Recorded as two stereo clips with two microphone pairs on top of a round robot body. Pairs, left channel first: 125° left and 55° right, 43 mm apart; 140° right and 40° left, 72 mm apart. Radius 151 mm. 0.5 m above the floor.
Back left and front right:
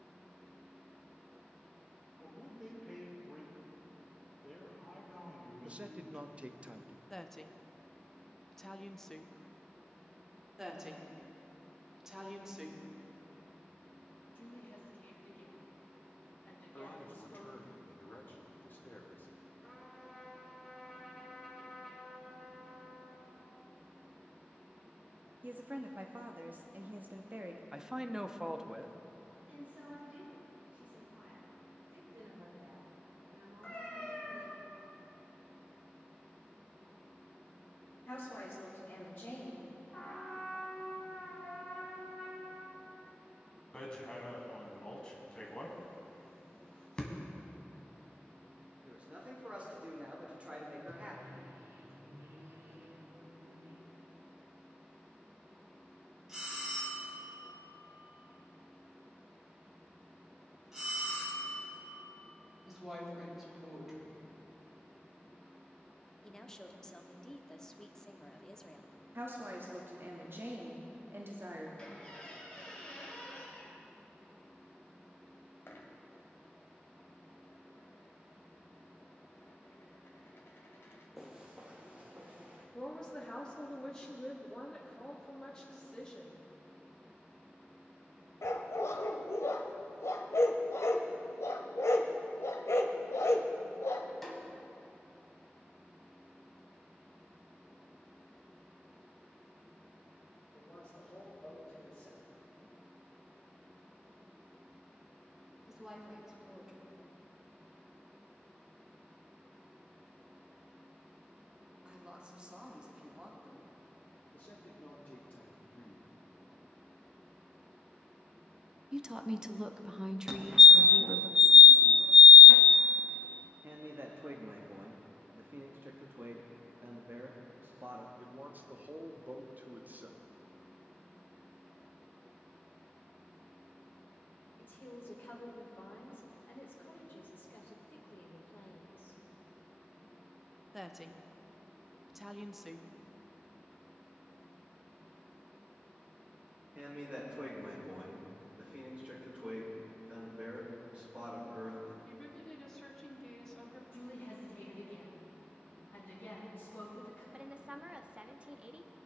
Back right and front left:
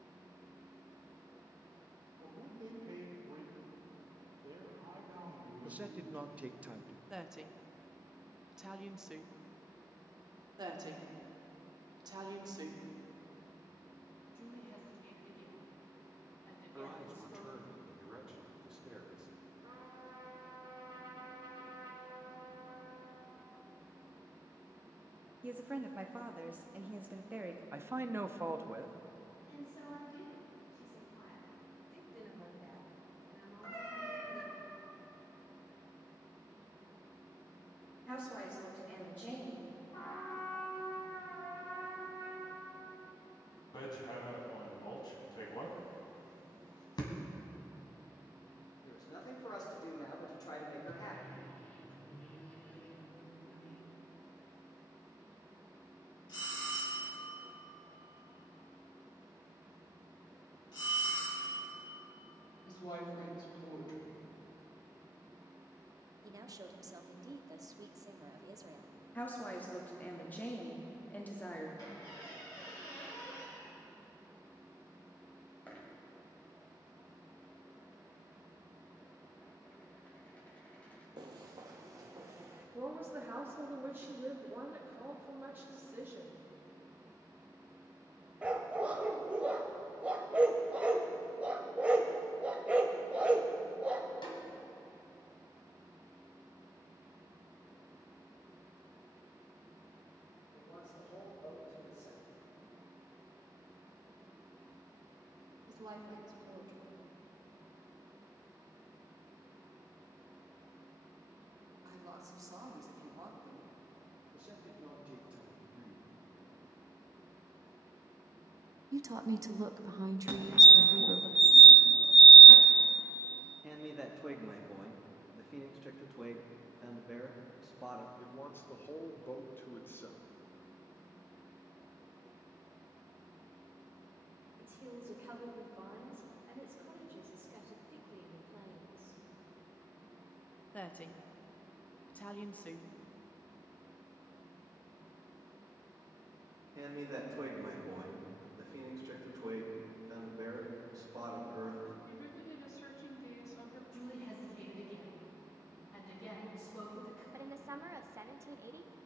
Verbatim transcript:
But that did not take time. thirty. Italian soup. thirty. Italian soup. Her eyes were turned in the direction of the stairs. He is a friend of my father's, and he has been very... I find no fault with. And so I do, she said quietly. Dick didn't work it out, and I'm always Housewives work together, Jane. Let's head up on the mulch and take a look. There's nothing for us to do now but to try to make her happy. His wife writes poetry. He now showed himself indeed the sweet singer of Israel. Housewives looked at Emma Jane and desired her. Nor was the household in which she lived one that called for much decision. His wife writes poetry. I have lots of songs if you want them. The set did not take time to breathe. You taught me to look behind trees when we were... Hand me that twig, my boy. The phoenix took the twig, found the bear, spot it. It wants the whole boat to itself. Its hills are covered with vines, and its cottages are scattered thickly in the plains. thirty. Italian soup. Hand me that twig, my boy. The phoenix checked the twig, found the bare spot of earth. He riveted a searching gaze on her. Julie hesitated again, and again spoke with a... But in the summer of seventeen eighty,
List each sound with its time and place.
2.2 s a man speaking: 30° left, 2.5 m
5.6 s a man speaking: straight ahead, 0.8 m
7.1 s a woman speaking: 120° left, 0.7 m
10.6 s a woman speaking: 30° left, 1.6 m
14.3 s a woman speaking: 165° left, 3 m
16.7 s a man speaking: 120° left, 2.5 m
19.6 s a trumpet: 40° left, 3 m
25.4 s a woman speaking: 15° right, 0.8 m
27.7 s a man speaking: 35° left, 0.8 m
29.5 s a woman speaking: 120° right, 3.5 m
31.9 s a woman speaking: 50° right, 2.5 m
33.6 s a cat meowing: 175° right, 4 m
38.1 s a woman speaking: 155° left, 3.5 m
39.9 s a trumpet: 165° right, 3.5 m
43.7 s hammering: 165° right, 1.7 m
48.9 s a man speaking: 120° right, 1.7 m
50.9 s a microwave: 70° right, 1.7 m
56.3 s a bell: 135° right, 5 m
62.6 s a woman speaking: 145° right, 4 m
66.2 s a woman speaking: 60° left, 1.1 m
69.2 s a woman speaking: 85° right, 1.3 m
71.8 s a squeak: 175° right, 3.5 m
75.7 s a dropped coin: 150° left, 1.7 m
81.2 s footsteps: 25° left, 0.8 m; by 82.6 s 10° right, 2.5 m
82.7 s a woman speaking: 85° left, 1.5 m
88.4 s a dog barking: 115° left, 0.8 m
94.2 s a snare drum: 150° right, 2.0 m
100.5 s a man speaking: straight behind, 3.5 m
105.7 s a woman speaking: 30° left, 2.5 m
111.8 s a woman speaking: 20° left, 2 m
114.3 s a man speaking: 110° left, 1.7 m
118.9 s a woman speaking: 30° left, 0.9 m
120.3 s a fire alarm: 45° left, 1.8 m
123.6 s a man speaking: 45° right, 1.1 m
128.2 s a man speaking: 100° right, 1.2 m
134.6 s a woman speaking: 100° left, 2.5 m
140.7 s a woman speaking: 175° right, 0.8 m
146.8 s a man speaking: 10° left, 2.5 m
152.1 s a woman speaking: 170° right, 2 m
153.9 s a woman speaking: 160° left, 5 m
157.3 s a woman speaking: 15° left, 0.9 m